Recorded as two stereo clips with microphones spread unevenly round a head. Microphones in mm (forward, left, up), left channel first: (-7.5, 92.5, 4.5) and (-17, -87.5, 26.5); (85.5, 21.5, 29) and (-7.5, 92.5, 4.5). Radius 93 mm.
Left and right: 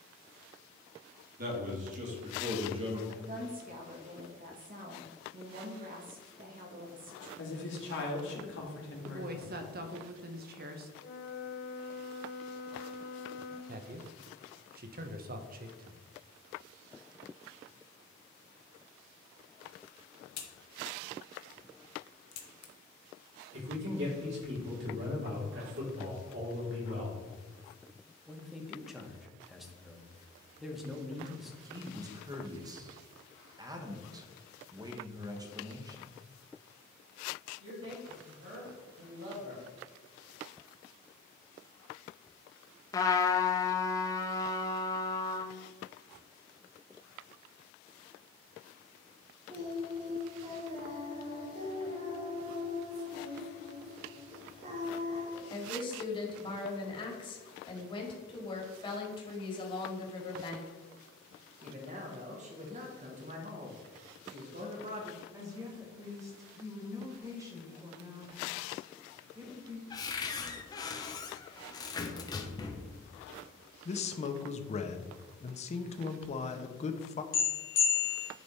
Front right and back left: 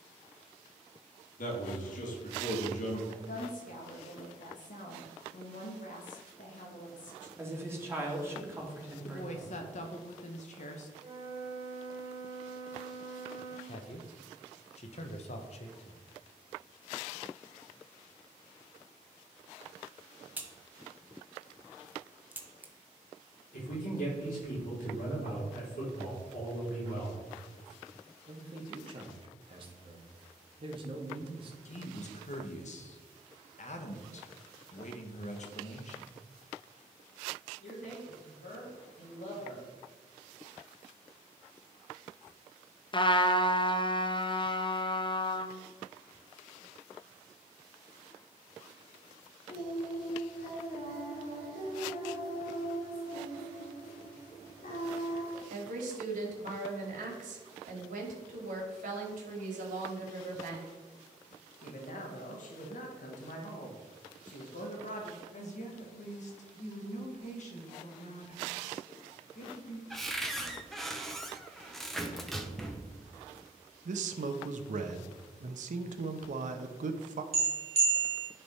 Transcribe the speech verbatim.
That was just before the judgment. As if his child should comfort him. The boy sat doubled within his chairs. Matthew, she turned her soft cheek. If we can get these people to run about at football, all will be well. What if they do charge? asked the girl. There is no need to speak. He was courteous, adamant, waiting her explanation. You're thankful for her. You love her. Every student borrowed an axe and went to work felling trees along the river bank. Even now, though, she would not come to my home. She was going to Roger. As yet, at least, you were no patient for now. This smoke was red and seemed to imply a good fire.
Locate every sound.
1.4 s a man speaking: 45° right, 2 m; by 3.0 s 25° right, 1.4 m
3.1 s a woman speaking: 45° right, 1.5 m
7.4 s a woman speaking: 80° left, 2.5 m
9.1 s a woman speaking: 60° right, 0.9 m
11.0 s a flute: 100° left, 1.8 m
13.7 s a man speaking: 65° right, 0.7 m
20.4 s a crack: 60° left, 1.1 m
23.5 s a man speaking: 65° right, 3.5 m
28.3 s a man speaking: 175° left, 1.2 m
31.6 s a man speaking: 20° right, 1.1 m
37.6 s a man speaking: 85° right, 2.5 m
42.9 s a trumpet: 15° left, 0.6 m
49.5 s singing: 40° right, 2.5 m
55.5 s a woman speaking: 150° left, 1.8 m
61.6 s a man speaking: 40° right, 1.2 m
65.3 s a woman speaking: 15° right, 1.7 m
69.9 s a cupboard door: 70° left, 0.8 m
73.8 s a man speaking: 140° left, 0.7 m
77.3 s a bell: 110° left, 1.9 m